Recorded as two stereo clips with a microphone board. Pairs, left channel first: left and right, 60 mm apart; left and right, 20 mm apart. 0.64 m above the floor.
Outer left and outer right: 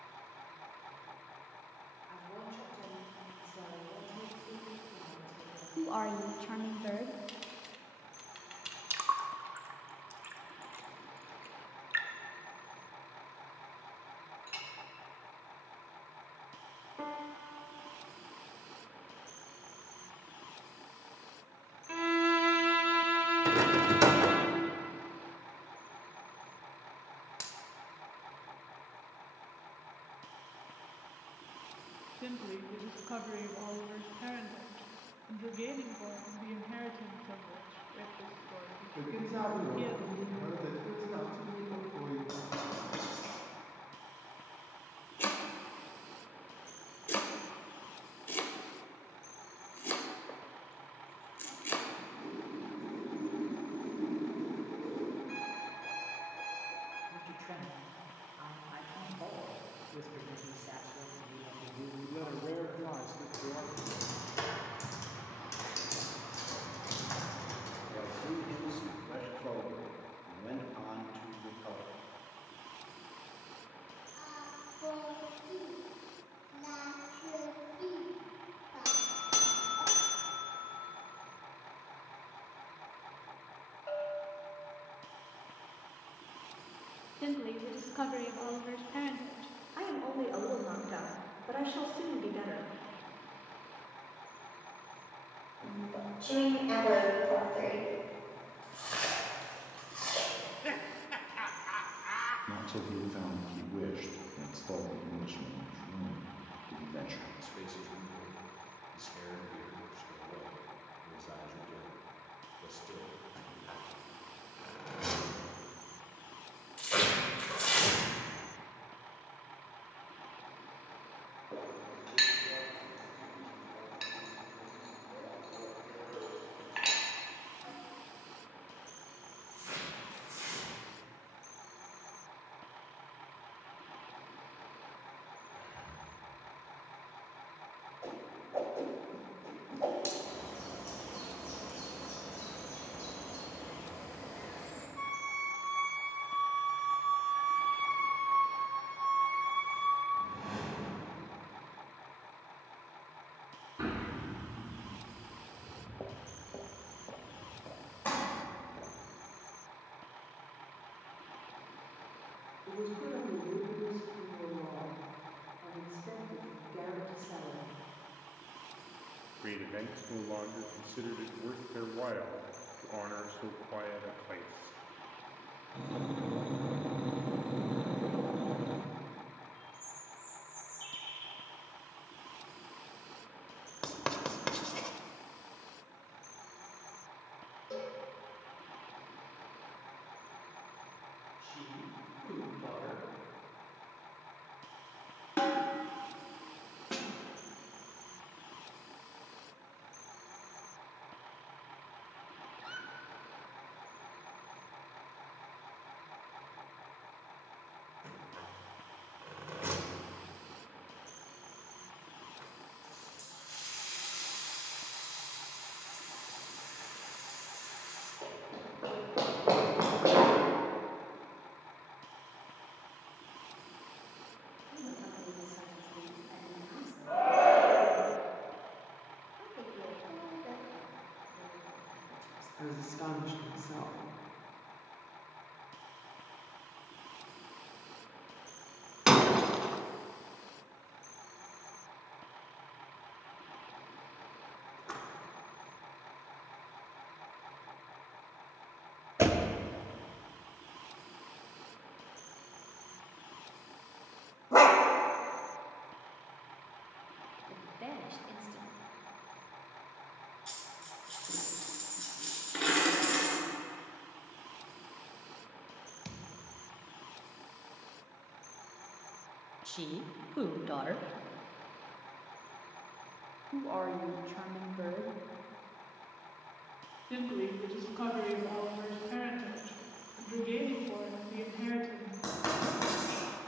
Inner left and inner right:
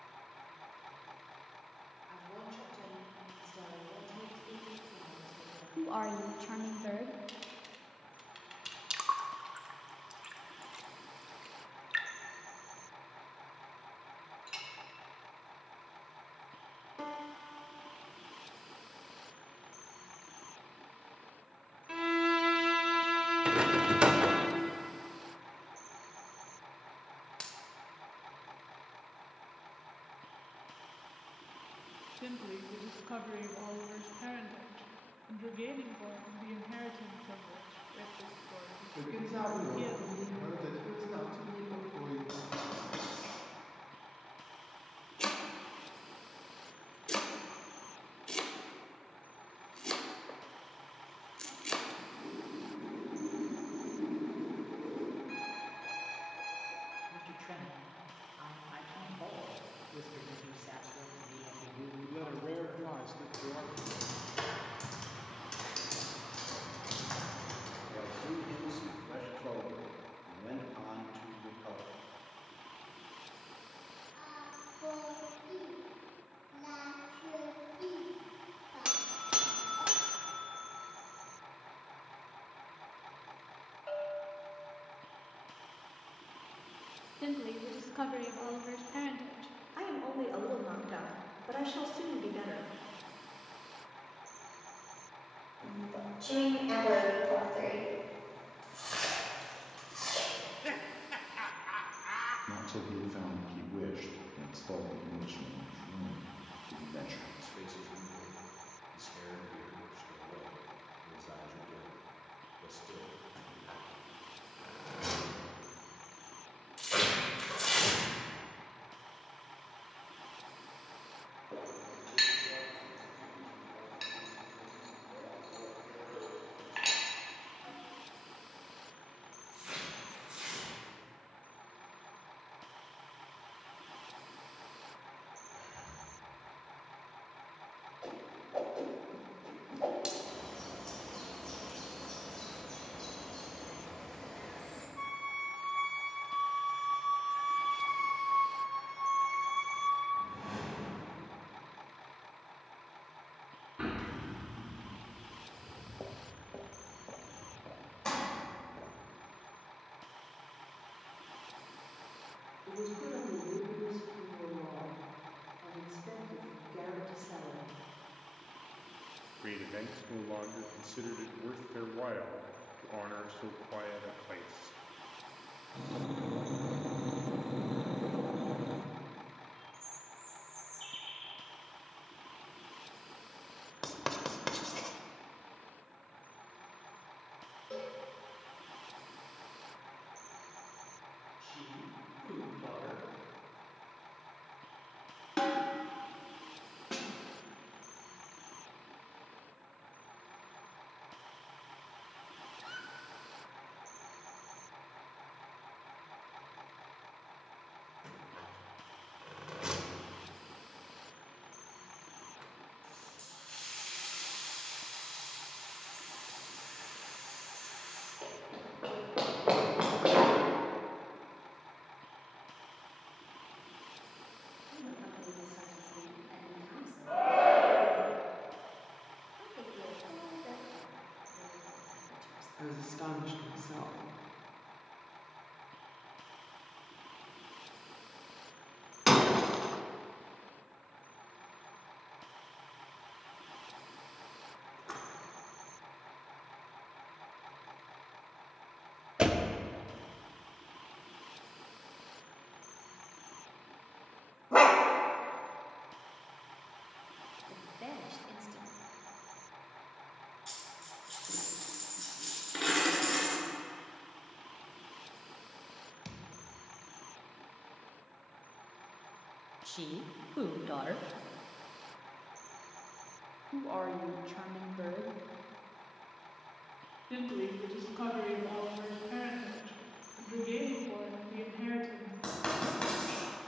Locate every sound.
2.1 s a woman speaking: 40° left (ahead or behind), 1.6 m
5.8 s a woman speaking: 15° left (ahead or behind), 0.6 m
7.3 s typing on a keyboard: 10° right (ahead or behind), 0.9 m
8.9 s a splash: 40° right (ahead or behind), 0.5 m
14.5 s a clink: 35° right (ahead or behind), 1.0 m
17.0 s a piano: 40° right (ahead or behind), 0.8 m
21.9 s a violin: 30° right (ahead or behind), 0.8 m
23.4 s a rattle: 80° right, 0.6 m
27.4 s a dropped coin: 55° left (ahead or behind), 0.7 m
32.2 s a woman speaking: 20° right (ahead or behind), 0.6 m
39.0 s a woman speaking: 40° right (ahead or behind), 1.3 m
42.3 s writing: 70° left (ahead or behind), 2.5 m
45.2 s chopping: 35° left (ahead or behind), 0.7 m
52.0 s a whoosh: 85° right, 3.5 m
55.3 s an alarm clock: centre (ahead or behind), 4 m
57.1 s a man speaking: 55° right (ahead or behind), 1.4 m
62.0 s a man speaking: 45° left (ahead or behind), 0.7 m
63.3 s typing on a keyboard: 60° left (ahead or behind), 1.6 m
67.9 s a man speaking: 15° left (ahead or behind), 1.3 m
74.2 s singing: 15° left (ahead or behind), 2.5 m
78.8 s a buzzer: 70° right (ahead or behind), 1.1 m
83.9 s a bell: 55° left (ahead or behind), 1.1 m
87.2 s a woman speaking: 20° left (ahead or behind), 0.7 m
89.7 s a woman speaking: 30° right (ahead or behind), 1.5 m
95.6 s chewing: 20° left (ahead or behind), 1.7 m
100.4 s laughter: 20° left (ahead or behind), 0.7 m
102.5 s a man speaking: 15° right (ahead or behind), 0.8 m
107.4 s a man speaking: 10° left (ahead or behind), 1.4 m
113.3 s a rattle: 10° left (ahead or behind), 1.1 m
116.8 s tearing paper: 25° left (ahead or behind), 2 m
121.5 s a clink: 10° right (ahead or behind), 2.5 m
127.6 s a snare drum: 60° right (ahead or behind), 3 m
129.5 s tearing paper: 55° right (ahead or behind), 3.5 m
135.6 s whispering: 10° right (ahead or behind), 3 m
138.0 s a whoosh: 50° right (ahead or behind), 1.7 m
140.2 s a bird: 45° left (ahead or behind), 1.9 m
145.0 s a flute: 20° left (ahead or behind), 2.5 m
150.1 s a whoosh: centre (ahead or behind), 1.2 m
153.8 s an explosion: 85° right, 3 m
155.5 s footsteps: 20° right (ahead or behind), 0.7 m; by 159.1 s 65° left (ahead or behind), 4 m
158.1 s crumpling: 35° left (ahead or behind), 3 m
162.7 s a woman speaking: 30° right (ahead or behind), 1.6 m
169.4 s a man speaking: 30° right (ahead or behind), 0.7 m
175.7 s breathing: 20° right (ahead or behind), 0.5 m
179.6 s a bird: 35° left (ahead or behind), 3 m
183.8 s writing: 15° left (ahead or behind), 0.7 m
187.7 s a cowbell: 75° left (ahead or behind), 2.5 m
191.4 s a woman speaking: 40° left (ahead or behind), 4 m
195.4 s a snare drum: 35° left (ahead or behind), 1.5 m
196.9 s a snare drum: 5° left (ahead or behind), 1.1 m
202.6 s a squeak: 20° right (ahead or behind), 0.6 m
208.0 s a rattle: 40° right (ahead or behind), 0.7 m
212.8 s a running tap: 80° left, 3 m
218.2 s running footsteps: 75° right (ahead or behind), 4 m; by 220.3 s 55° right (ahead or behind), 2.5 m
224.7 s a woman speaking: 80° right, 3.5 m
227.1 s a shout: 50° left (ahead or behind), 1.9 m
229.4 s a woman speaking: 45° right (ahead or behind), 1.4 m
232.6 s a woman speaking: 50° left (ahead or behind), 1.3 m
239.1 s breaking glass: 10° right (ahead or behind), 0.6 m
244.8 s a splash: 15° left (ahead or behind), 1.6 m
249.2 s a door slam: 50° right (ahead or behind), 0.6 m
254.5 s a dog barking: 75° left (ahead or behind), 0.9 m
257.5 s a woman speaking: 25° right (ahead or behind), 0.8 m
260.5 s a dropped coin: 15° left (ahead or behind), 2 m
266.1 s a thud: 5° left (ahead or behind), 1.0 m
269.6 s a woman speaking: 10° left (ahead or behind), 0.6 m
273.5 s a woman speaking: 40° right (ahead or behind), 0.8 m
277.1 s a woman speaking: 10° left (ahead or behind), 1.6 m
282.2 s writing: 70° left (ahead or behind), 2.5 m